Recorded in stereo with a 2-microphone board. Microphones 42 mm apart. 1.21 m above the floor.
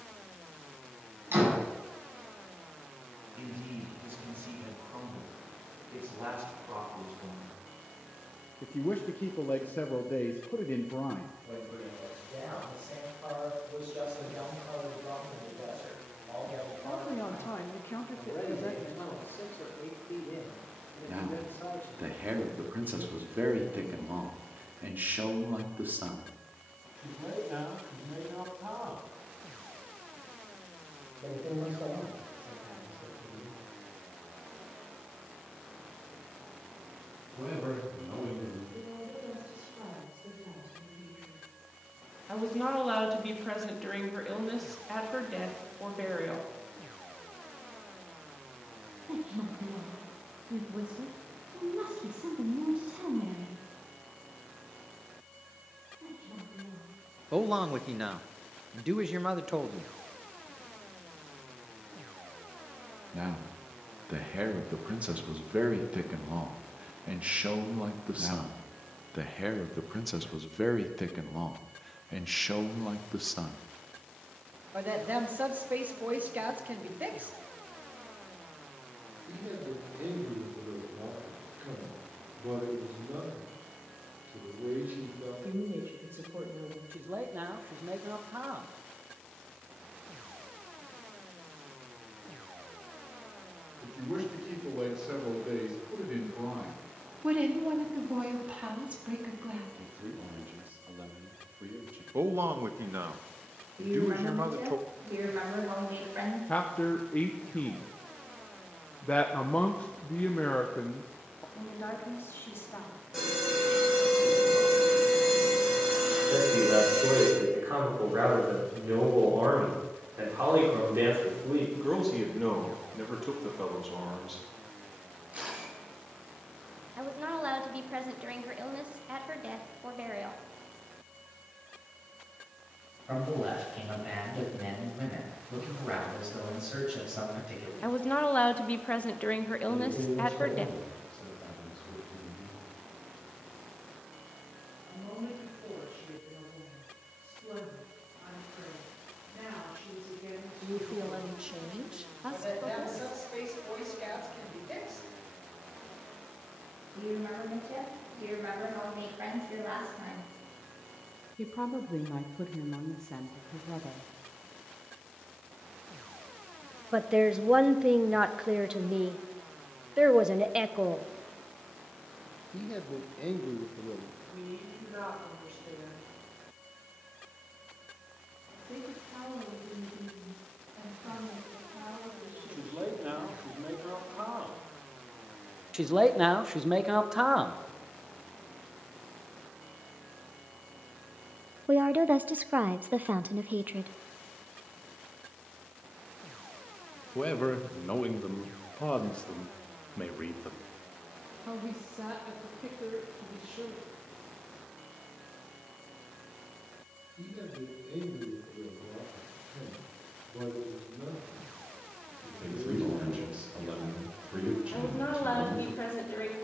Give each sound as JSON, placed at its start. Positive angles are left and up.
{"t": 1.3, "sound": "a door slam", "side_deg": -65, "distance_m": 7.5}
{"t": 3.4, "sound": "a man speaking", "side_deg": -55, "distance_m": 9.0}
{"t": 8.6, "sound": "a man speaking", "side_deg": 45, "distance_m": 0.8}
{"t": 11.4, "sound": "a man speaking", "side_deg": -30, "distance_m": 5.0}
{"t": 16.8, "sound": "a woman speaking", "side_deg": 70, "distance_m": 1.4}
{"t": 18.2, "sound": "a man speaking", "side_deg": 60, "distance_m": 4.0}
{"t": 21.1, "sound": "a man speaking", "side_deg": -50, "distance_m": 2.0}
{"t": 26.9, "sound": "a man speaking", "side_deg": -35, "distance_m": 6.0}
{"t": 31.2, "sound": "a man speaking", "side_deg": -35, "distance_m": 4.5}
{"t": 37.4, "sound": "a man speaking", "side_deg": -25, "distance_m": 7.5}
{"t": 38.7, "sound": "a woman speaking", "side_deg": -35, "distance_m": 5.0}
{"t": 42.3, "sound": "a woman speaking", "side_deg": 0, "distance_m": 2.5}
{"t": 49.1, "sound": "a woman speaking", "side_deg": -35, "distance_m": 1.8}
{"t": 56.0, "sound": "a woman speaking", "side_deg": -65, "distance_m": 5.0}
{"t": 57.3, "sound": "a man speaking", "side_deg": -15, "distance_m": 0.5}
{"t": 63.1, "sound": "a man speaking", "side_deg": -30, "distance_m": 1.5}
{"t": 68.2, "sound": "a man speaking", "side_deg": 0, "distance_m": 0.9}
{"t": 74.7, "sound": "a woman speaking", "side_deg": -45, "distance_m": 1.5}
{"t": 79.3, "sound": "a man speaking", "side_deg": -50, "distance_m": 4.0}
{"t": 85.4, "sound": "a woman speaking", "side_deg": -65, "distance_m": 1.6}
{"t": 86.9, "sound": "a man speaking", "side_deg": -55, "distance_m": 1.1}
{"t": 93.8, "sound": "a man speaking", "side_deg": -20, "distance_m": 4.0}
{"t": 97.2, "sound": "a woman speaking", "side_deg": -35, "distance_m": 2.5}
{"t": 99.8, "sound": "a man speaking", "side_deg": -50, "distance_m": 2.0}
{"t": 102.1, "sound": "a man speaking", "side_deg": -80, "distance_m": 0.9}
{"t": 103.8, "sound": "a woman speaking", "side_deg": -70, "distance_m": 4.0}
{"t": 106.5, "sound": "a man speaking", "side_deg": 30, "distance_m": 0.8}
{"t": 111.5, "sound": "a woman speaking", "side_deg": 75, "distance_m": 2.5}
{"t": 113.1, "sound": "an alarm", "side_deg": -15, "distance_m": 8.5}
{"t": 116.3, "sound": "a man speaking", "side_deg": -65, "distance_m": 4.5}
{"t": 121.7, "sound": "a man speaking", "side_deg": 0, "distance_m": 2.0}
{"t": 125.3, "sound": "a camera shutter", "side_deg": -40, "distance_m": 9.0}
{"t": 127.0, "sound": "a woman speaking", "side_deg": -30, "distance_m": 1.4}
{"t": 133.1, "sound": "a man speaking", "side_deg": -25, "distance_m": 7.5}
{"t": 137.8, "sound": "a woman speaking", "side_deg": 35, "distance_m": 0.9}
{"t": 139.7, "sound": "a man speaking", "side_deg": 10, "distance_m": 5.5}
{"t": 144.9, "sound": "a woman speaking", "side_deg": -75, "distance_m": 6.0}
{"t": 150.6, "sound": "a woman speaking", "side_deg": -20, "distance_m": 1.5}
{"t": 152.3, "sound": "a woman speaking", "side_deg": 0, "distance_m": 8.0}
{"t": 156.9, "sound": "a woman speaking", "side_deg": -70, "distance_m": 7.5}
{"t": 161.4, "sound": "a woman speaking", "side_deg": 20, "distance_m": 0.9}
{"t": 166.9, "sound": "a woman speaking", "side_deg": -20, "distance_m": 0.7}
{"t": 172.5, "sound": "a man speaking", "side_deg": 20, "distance_m": 0.9}
{"t": 174.2, "sound": "a woman speaking", "side_deg": -65, "distance_m": 8.5}
{"t": 178.5, "sound": "a woman speaking", "side_deg": -50, "distance_m": 2.5}
{"t": 182.5, "sound": "a man speaking", "side_deg": -35, "distance_m": 1.9}
{"t": 185.7, "sound": "a man speaking", "side_deg": -15, "distance_m": 0.8}
{"t": 191.7, "sound": "a woman speaking", "side_deg": -45, "distance_m": 0.5}
{"t": 197.2, "sound": "a man speaking", "side_deg": 25, "distance_m": 1.1}
{"t": 201.4, "sound": "a woman speaking", "side_deg": -25, "distance_m": 2.0}
{"t": 207.2, "sound": "a man speaking", "side_deg": -25, "distance_m": 4.5}
{"t": 212.4, "sound": "a man speaking", "side_deg": -30, "distance_m": 4.5}
{"t": 214.7, "sound": "a woman speaking", "side_deg": 80, "distance_m": 3.0}